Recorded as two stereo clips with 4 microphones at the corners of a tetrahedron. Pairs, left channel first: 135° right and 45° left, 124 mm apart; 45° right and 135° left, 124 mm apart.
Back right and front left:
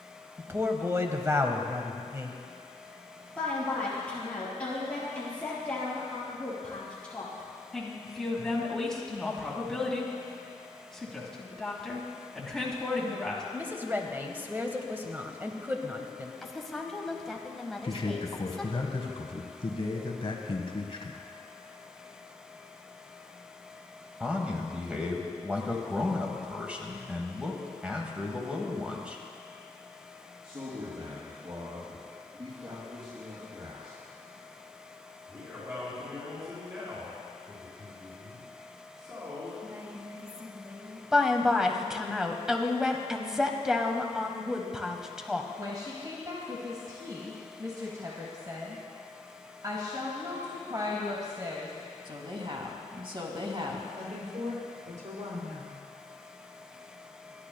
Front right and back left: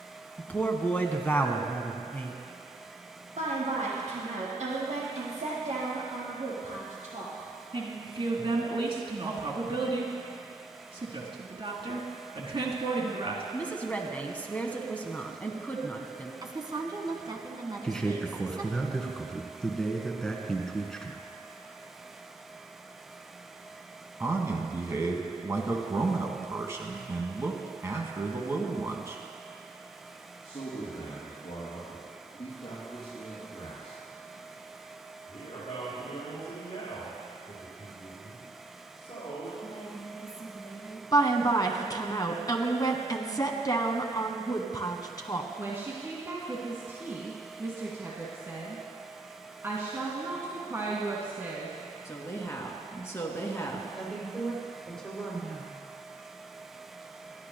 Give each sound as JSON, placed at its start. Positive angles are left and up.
{"t": 0.4, "sound": "a man speaking", "azimuth_deg": 10, "distance_m": 1.2}
{"t": 3.4, "sound": "a woman speaking", "azimuth_deg": 145, "distance_m": 4.5}
{"t": 7.7, "sound": "a woman speaking", "azimuth_deg": 140, "distance_m": 2.0}
{"t": 13.5, "sound": "a woman speaking", "azimuth_deg": 5, "distance_m": 1.2}
{"t": 16.4, "sound": "a woman speaking", "azimuth_deg": 140, "distance_m": 1.3}
{"t": 17.8, "sound": "a man speaking", "azimuth_deg": -125, "distance_m": 1.4}
{"t": 24.2, "sound": "a man speaking", "azimuth_deg": 110, "distance_m": 1.5}
{"t": 30.4, "sound": "a man speaking", "azimuth_deg": 0, "distance_m": 5.0}
{"t": 35.3, "sound": "a man speaking", "azimuth_deg": -15, "distance_m": 4.0}
{"t": 39.6, "sound": "a woman speaking", "azimuth_deg": -20, "distance_m": 4.5}
{"t": 41.1, "sound": "a woman speaking", "azimuth_deg": -35, "distance_m": 1.1}
{"t": 45.6, "sound": "a woman speaking", "azimuth_deg": 80, "distance_m": 1.7}
{"t": 52.0, "sound": "a woman speaking", "azimuth_deg": 15, "distance_m": 2.0}
{"t": 53.9, "sound": "a woman speaking", "azimuth_deg": 40, "distance_m": 6.0}